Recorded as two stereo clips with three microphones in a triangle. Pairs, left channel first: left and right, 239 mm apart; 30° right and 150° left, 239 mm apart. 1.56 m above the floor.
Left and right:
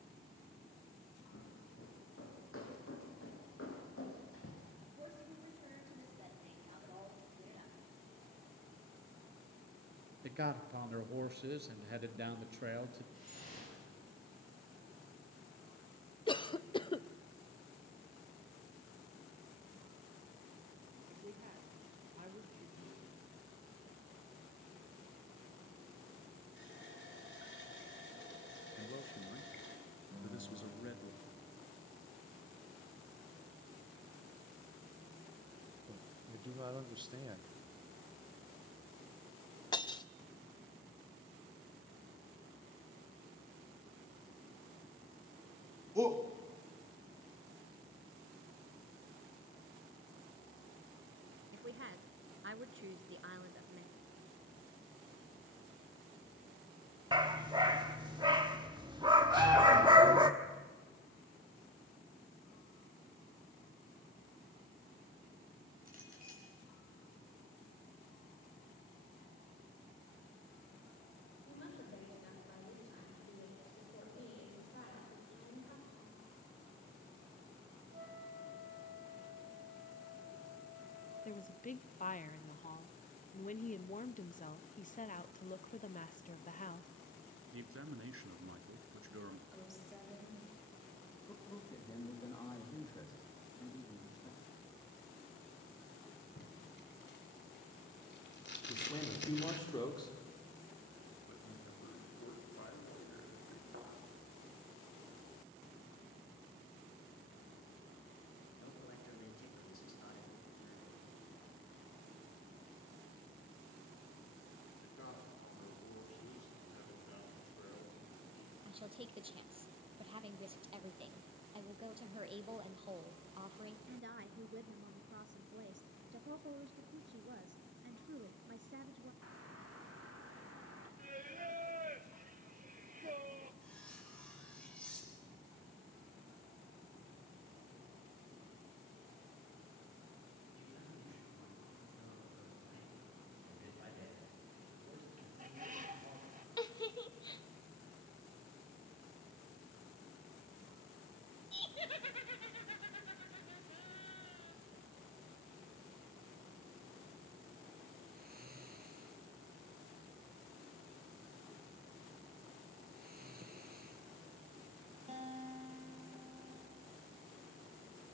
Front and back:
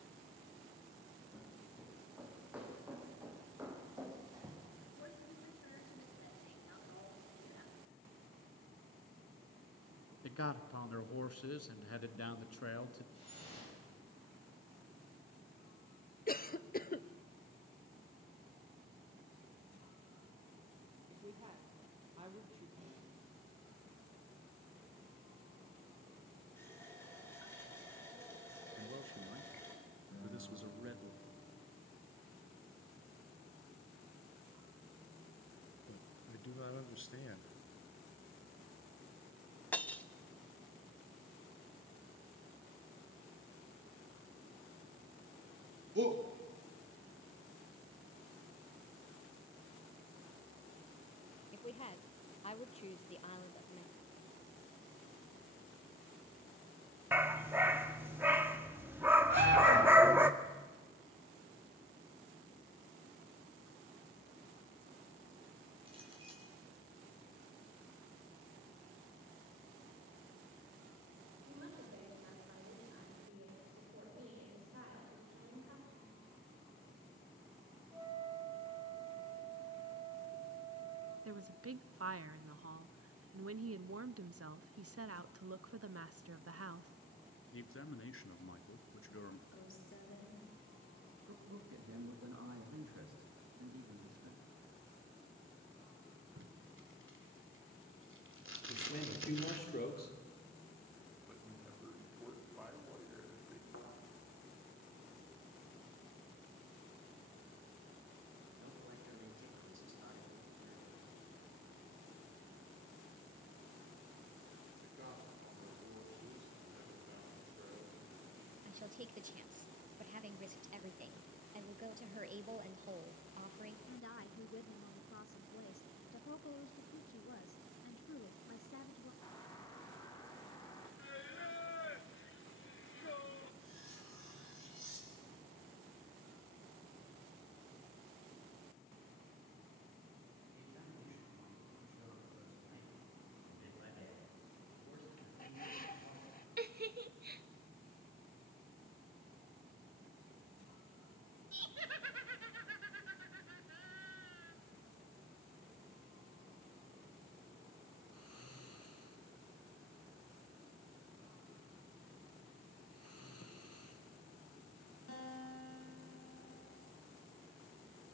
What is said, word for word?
They got upon their horses and headed down the trail to Welsh, Mike, for this was a red one. I do not understand. Whoa! If we had, I would choose the island of Man. There was a big fire in the hall, and when he had warmed himself, he set out to look for the master of the house. The examination of Michael, which Durham... oh seven. Cook looked at him with an eye of interest, and even respect. Just swing a few more strokes. Equipment number report, violator report. No collector of antiquities has thought it worth observing. They got upon their horses and headed down the trail to the... I shall take the chance, but having risked everything, I will go to her able and whole, offering... And I, who with him on the cross and blazed, to Popolus Bacucci was, and truly, my savage was... The examination of Michael, which Durham observed tonight, ended by death. Worse than the thing was horrible.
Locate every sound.
1.3 s footsteps: 60° left, 5.5 m; by 4.7 s 80° left, 4 m
4.8 s a woman speaking: 25° right, 4.5 m
10.2 s a man speaking: 40° right, 1.1 m
13.1 s dripping: 35° left, 9 m
16.3 s a cough: 20° left, 0.7 m
21.1 s a woman speaking: 145° right, 1.3 m
22.8 s a snare drum: 90° left, 4.5 m
26.6 s a running tap: 50° left, 3.5 m
28.8 s a man speaking: 120° left, 1.3 m
30.1 s a guitar: 20° right, 9 m
35.9 s a man speaking: 20° right, 0.9 m
39.7 s breaking glass: 45° left, 0.6 m
46.0 s a shout: 165° right, 2.0 m
51.5 s a woman speaking: 90° right, 0.7 m
57.1 s a dog barking: 140° right, 1.1 m
59.3 s an alarm: 165° right, 2.5 m
65.8 s a clink: 145° right, 4.5 m
71.5 s a woman speaking: 125° left, 6.5 m
77.9 s a flute: 135° right, 8 m
81.2 s a woman speaking: 145° left, 0.6 m
87.5 s a man speaking: 60° right, 1.0 m
89.5 s a woman speaking: straight ahead, 4.5 m
91.3 s a man speaking: 165° left, 3 m
96.4 s tape being pulled: 125° left, 2.5 m
98.7 s a man speaking: 20° left, 3.5 m
101.3 s a man speaking: 65° left, 4 m
103.7 s a thud: 50° right, 8 m
108.6 s a man speaking: 115° left, 4.5 m
114.8 s a man speaking: 110° left, 4 m
118.7 s a woman speaking: 155° right, 1.0 m
123.9 s a woman speaking: 50° right, 0.6 m
129.2 s a doorbell: 105° right, 2.5 m
131.0 s singing: 40° right, 0.6 m
133.6 s cutlery clinking: 175° left, 4.5 m
140.5 s a man speaking: 70° left, 8.5 m
143.4 s a man speaking: 45° right, 8.5 m
145.2 s a bird: 55° right, 1.1 m
146.6 s a giggle: 150° left, 0.6 m
151.5 s laughter: 155° left, 0.9 m
158.1 s snoring: 40° right, 1.6 m
165.1 s a guitar: 30° right, 4 m